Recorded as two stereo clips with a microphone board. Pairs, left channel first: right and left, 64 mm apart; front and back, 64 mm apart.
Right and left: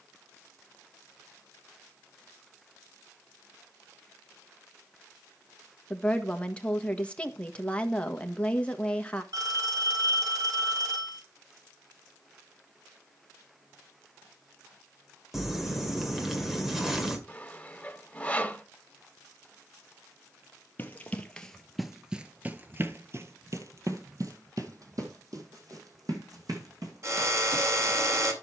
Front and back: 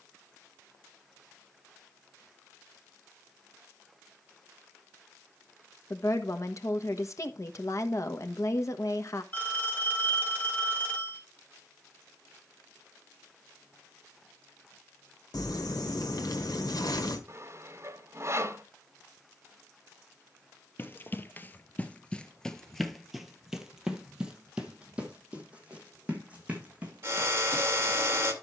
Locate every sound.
5.9 s a woman speaking: 20° right, 1.3 m
9.3 s a phone ringing: 65° left, 4.5 m
15.3 s crumpling: 5° left, 1.7 m
17.3 s sawing: 155° right, 1.0 m
20.8 s running footsteps: 40° right, 1.3 m; by 28.0 s 115° left, 4.5 m
27.0 s a drill: 130° left, 2.5 m